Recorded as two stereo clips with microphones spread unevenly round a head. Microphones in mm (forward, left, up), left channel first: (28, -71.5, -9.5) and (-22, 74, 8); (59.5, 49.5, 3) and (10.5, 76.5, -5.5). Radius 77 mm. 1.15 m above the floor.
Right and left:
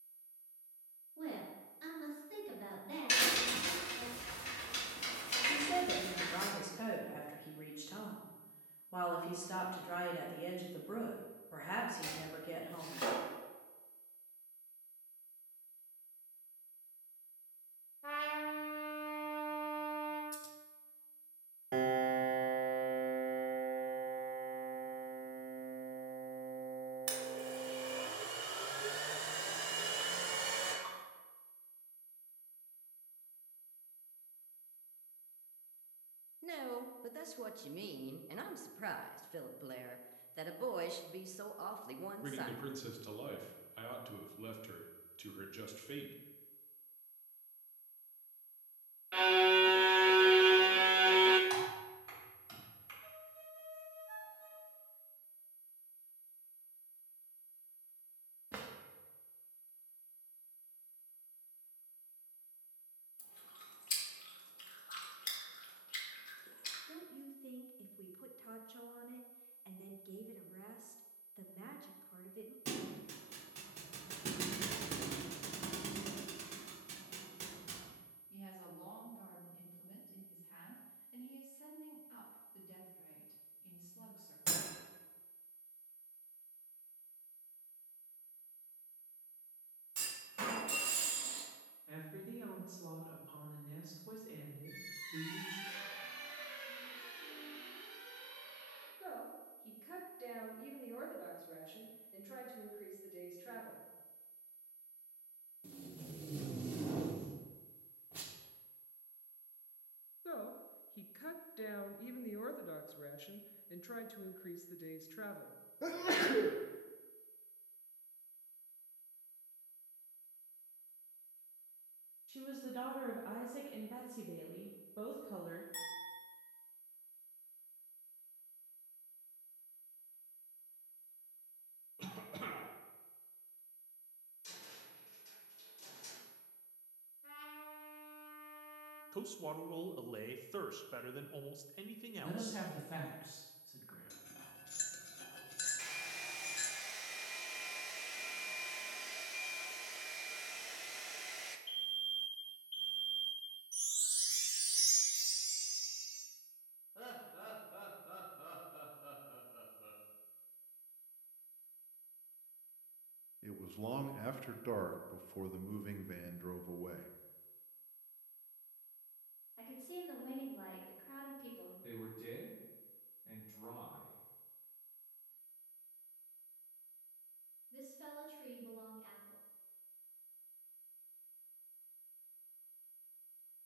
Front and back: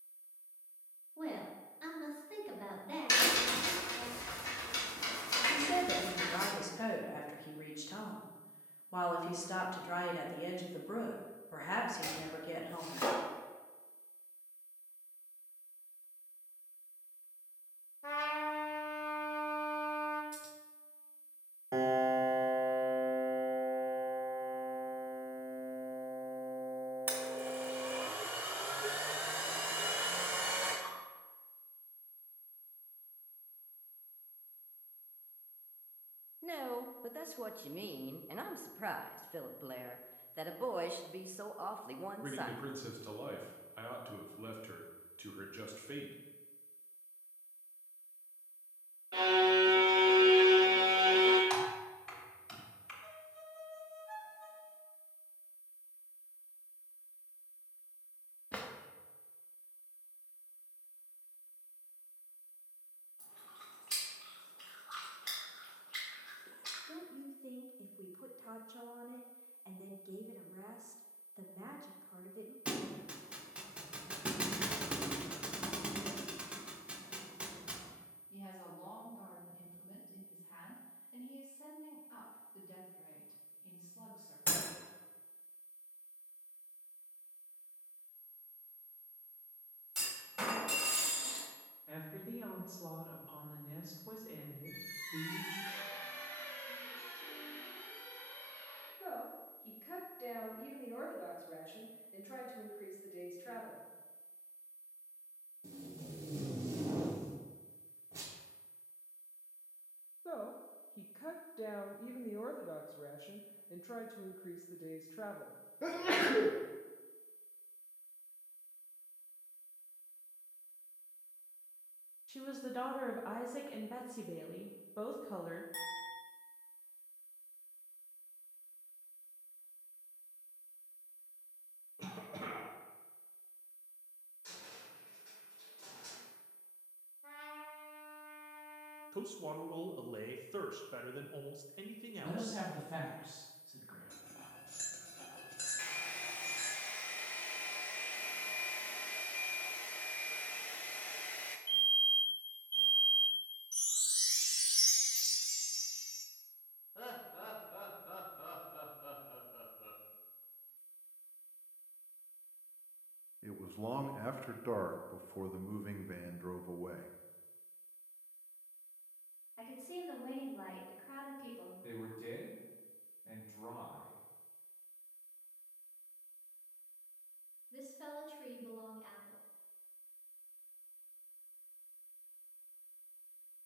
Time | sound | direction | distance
1.2 | a woman speaking | 90° left | 2 m
3.1 | a crack | 25° right | 1.8 m
5.5 | a woman speaking | straight ahead | 1.6 m
12.0 | chopping | 5° right | 3.5 m
18.0 | a trumpet | 5° left | 1.3 m
20.3 | scissors | 130° right | 0.7 m
21.7 | a piano | 150° left | 0.5 m
27.1 | a blender | 95° left | 2.5 m
30.8 | dripping | 20° left | 3 m
36.4 | a woman speaking | 110° left | 0.7 m
42.2 | a man speaking | 150° left | 0.9 m
49.1 | a violin | 170° right | 0.6 m
51.5 | typing on a keyboard | 45° left | 3 m
53.0 | a violin | 55° left | 1.7 m
58.5 | a drawer | 30° left | 1.0 m
63.2 | chewing | 110° right | 1.2 m
66.9 | a woman speaking | 135° left | 1.1 m
72.7 | a thud | 80° left | 1.1 m
78.3 | a woman speaking | 40° right | 1.9 m
84.5 | breaking glass | 25° left | 3.5 m
90.0 | a clunk | 65° left | 3 m
91.9 | a woman speaking | 75° left | 2.5 m
94.6 | a squeak | 15° left | 3.5 m
99.0 | a woman speaking | 25° left | 3 m
105.6 | tape being pulled | straight behind | 0.9 m
110.2 | a woman speaking | 95° right | 0.6 m
115.8 | a sneeze | 90° right | 0.7 m
122.3 | a woman speaking | 55° left | 0.9 m
125.7 | a clink | 40° right | 1.9 m
132.0 | a cough | 170° left | 0.8 m
134.4 | a cupboard door | 105° right | 1.4 m
137.2 | a trumpet | 110° right | 1.3 m
139.1 | a man speaking | 175° left | 0.5 m
142.2 | a man speaking | 145° right | 1.6 m
144.1 | cutlery clinking | 80° right | 0.7 m
145.8 | a hair dryer | straight ahead | 0.5 m
151.7 | a fire alarm | 20° left | 2.5 m
153.7 | a chime | 40° left | 1.8 m
156.9 | laughter | 30° left | 2.5 m
163.4 | a man speaking | 140° left | 0.5 m
169.6 | a woman speaking | 5° right | 2.5 m
171.8 | a man speaking | 20° left | 2.5 m
177.7 | a woman speaking | 60° left | 1.9 m